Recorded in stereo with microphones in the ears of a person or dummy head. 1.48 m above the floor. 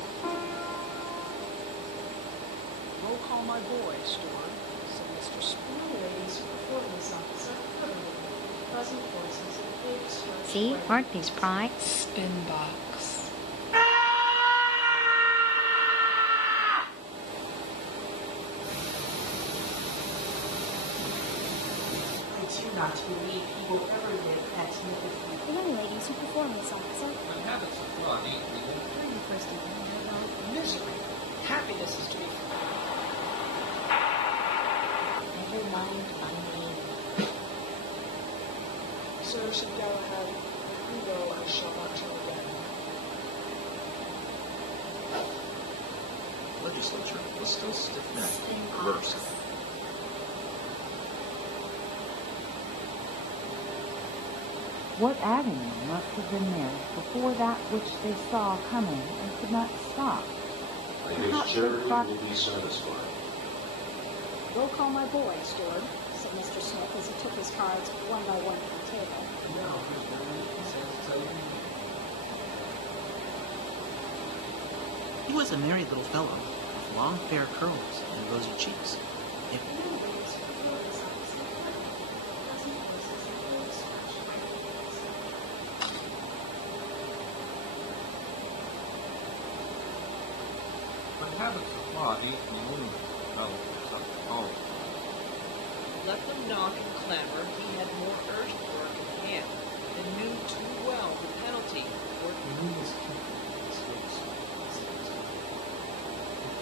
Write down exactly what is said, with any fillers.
Roll call, my boy, steward, said Mister Spoon. Police officer, pleasant voices and big stripes. See, aren't these bright? Spin box. I do not believe he will ever live at Nicholas. The young ladies who perform this, officer. The habits of fraud ain't legal. During the first evening, we have our misery. Happiness is to be found. Never mind my name. Sir, said Galahad, you know I shall not tell again. Legislature was still stiff-necked and perverse. What agony must have been theirs before that which they saw coming and could not stop? I guess charity will be satisfied. Roll call, my boy, steward, said Mister Smith as he took his cards one by one from the table. No, he was a merry little fellow with long fair curls and rosy cheeks. If habits of law ain't alone of all. Let them knock and clamor. He had more urgent work in hand, and knew too well the penalty for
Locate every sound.
0.2 s a piano: 10° left (ahead or behind), 1.8 m
3.0 s a woman speaking: 55° right (ahead or behind), 0.7 m
5.7 s a woman speaking: 60° right (ahead or behind), 6 m
10.4 s a woman speaking: centre (ahead or behind), 0.6 m
11.8 s a woman speaking: 45° left (ahead or behind), 1.5 m
13.7 s a scream: 20° right (ahead or behind), 1.1 m
18.6 s ticking: 55° right (ahead or behind), 3 m
22.3 s a woman speaking: 65° right (ahead or behind), 6.5 m
25.5 s a woman speaking: 30° left (ahead or behind), 0.7 m
27.3 s a man speaking: 65° right (ahead or behind), 2 m
28.9 s a woman speaking: 60° right (ahead or behind), 1.2 m
30.4 s a man speaking: 20° left (ahead or behind), 2.5 m
32.5 s an explosion: 30° left (ahead or behind), 0.6 m
35.3 s a woman speaking: 25° left (ahead or behind), 2 m
37.2 s a snare drum: 60° right (ahead or behind), 6 m
39.2 s a woman speaking: 25° left (ahead or behind), 2.5 m
45.1 s a whoosh: 65° right (ahead or behind), 7 m
46.5 s a man speaking: 10° right (ahead or behind), 2.5 m
48.1 s a woman speaking: 75° right (ahead or behind), 5.5 m
55.0 s a woman speaking: 10° right (ahead or behind), 0.8 m
61.0 s a man speaking: 30° right (ahead or behind), 4 m
64.5 s a woman speaking: 45° left (ahead or behind), 0.8 m
69.4 s a man speaking: 70° right (ahead or behind), 4.5 m
75.3 s a man speaking: 80° right, 0.9 m
79.7 s a woman speaking: 80° right, 4.5 m
85.8 s a camera shutter: 25° left (ahead or behind), 0.8 m
91.2 s a man speaking: 20° left (ahead or behind), 1.4 m
96.0 s a woman speaking: 50° left (ahead or behind), 1.2 m
102.4 s a man speaking: 40° right (ahead or behind), 1.1 m